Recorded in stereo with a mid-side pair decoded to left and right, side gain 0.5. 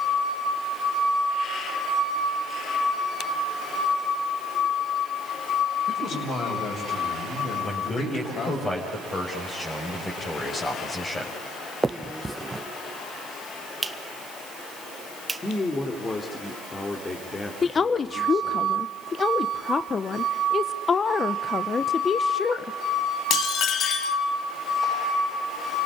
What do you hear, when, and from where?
5.9 s a man speaking: 60° left, 8 m
7.6 s a man speaking: 25° left, 5 m
11.8 s a finger snap: 15° right, 1.3 m
15.4 s a man speaking: 25° left, 3 m
17.6 s a woman speaking: 35° left, 1.0 m
23.3 s dishes clattering: 60° left, 2.0 m